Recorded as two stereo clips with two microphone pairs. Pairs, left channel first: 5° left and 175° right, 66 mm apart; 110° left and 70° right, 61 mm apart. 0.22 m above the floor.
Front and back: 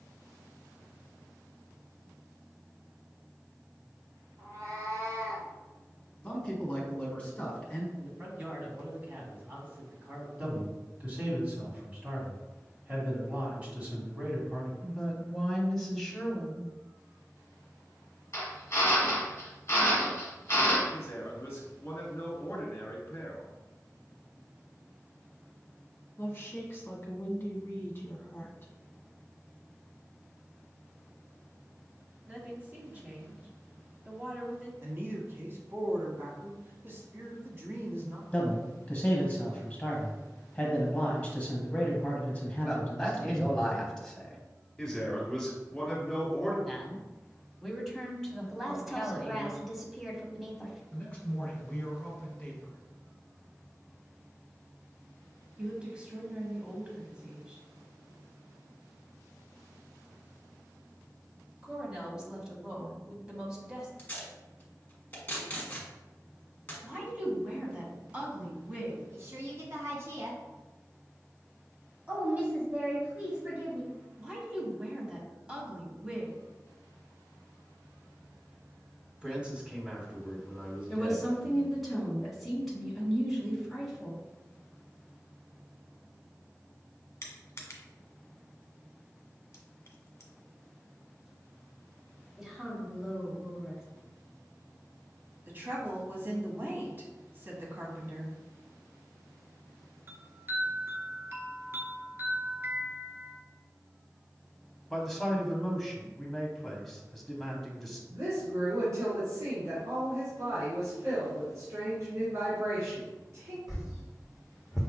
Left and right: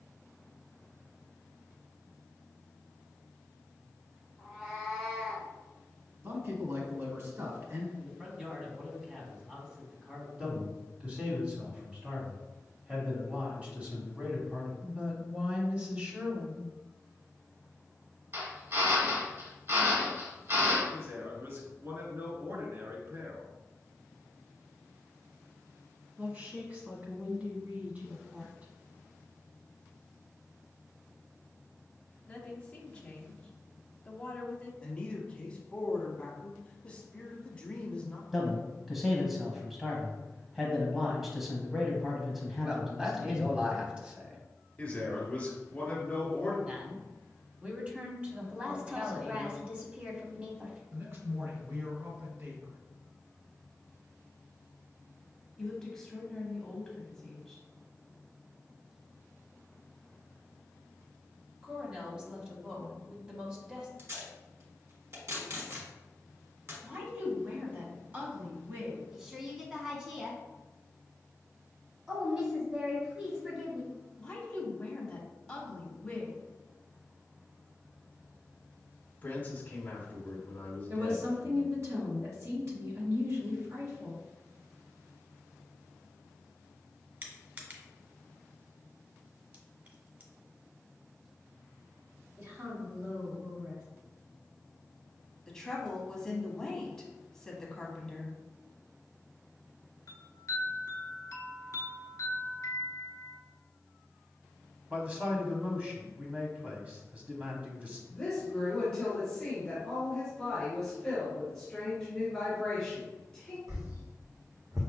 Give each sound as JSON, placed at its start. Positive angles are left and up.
{"t": 4.4, "sound": "a cat meowing", "azimuth_deg": -140, "distance_m": 2.0}
{"t": 6.2, "sound": "a man speaking", "azimuth_deg": -60, "distance_m": 1.5}
{"t": 8.0, "sound": "a man speaking", "azimuth_deg": -140, "distance_m": 1.5}
{"t": 10.4, "sound": "a man speaking", "azimuth_deg": -120, "distance_m": 2.0}
{"t": 14.8, "sound": "a woman speaking", "azimuth_deg": -75, "distance_m": 1.0}
{"t": 18.3, "sound": "a drill", "azimuth_deg": -40, "distance_m": 1.6}
{"t": 20.9, "sound": "a man speaking", "azimuth_deg": -35, "distance_m": 1.8}
{"t": 26.2, "sound": "a woman speaking", "azimuth_deg": -30, "distance_m": 1.5}
{"t": 32.3, "sound": "a woman speaking", "azimuth_deg": 160, "distance_m": 1.3}
{"t": 34.8, "sound": "a man speaking", "azimuth_deg": 170, "distance_m": 1.2}
{"t": 38.3, "sound": "a man speaking", "azimuth_deg": 15, "distance_m": 1.1}
{"t": 42.6, "sound": "a man speaking", "azimuth_deg": -60, "distance_m": 1.1}
{"t": 44.8, "sound": "a man speaking", "azimuth_deg": 80, "distance_m": 1.7}
{"t": 46.6, "sound": "a man speaking", "azimuth_deg": -75, "distance_m": 1.0}
{"t": 48.5, "sound": "a woman speaking", "azimuth_deg": -95, "distance_m": 1.0}
{"t": 50.9, "sound": "a man speaking", "azimuth_deg": -55, "distance_m": 1.8}
{"t": 55.6, "sound": "a woman speaking", "azimuth_deg": 170, "distance_m": 0.9}
{"t": 61.6, "sound": "a woman speaking", "azimuth_deg": -120, "distance_m": 1.4}
{"t": 64.0, "sound": "tape being pulled", "azimuth_deg": -55, "distance_m": 1.6}
{"t": 66.8, "sound": "a woman speaking", "azimuth_deg": -115, "distance_m": 1.7}
{"t": 69.1, "sound": "a woman speaking", "azimuth_deg": -155, "distance_m": 1.5}
{"t": 72.1, "sound": "a woman speaking", "azimuth_deg": -135, "distance_m": 1.5}
{"t": 74.2, "sound": "a woman speaking", "azimuth_deg": 140, "distance_m": 1.0}
{"t": 79.2, "sound": "a man speaking", "azimuth_deg": 130, "distance_m": 1.4}
{"t": 80.9, "sound": "a woman speaking", "azimuth_deg": -85, "distance_m": 1.7}
{"t": 87.2, "sound": "crushing", "azimuth_deg": -20, "distance_m": 0.9}
{"t": 92.4, "sound": "a woman speaking", "azimuth_deg": -95, "distance_m": 2.0}
{"t": 95.5, "sound": "a woman speaking", "azimuth_deg": -175, "distance_m": 1.1}
{"t": 100.1, "sound": "a chime", "azimuth_deg": 135, "distance_m": 0.7}
{"t": 104.9, "sound": "a man speaking", "azimuth_deg": -80, "distance_m": 1.0}
{"t": 108.1, "sound": "a woman speaking", "azimuth_deg": -170, "distance_m": 1.7}
{"t": 113.7, "sound": "a whoosh", "azimuth_deg": -90, "distance_m": 2.0}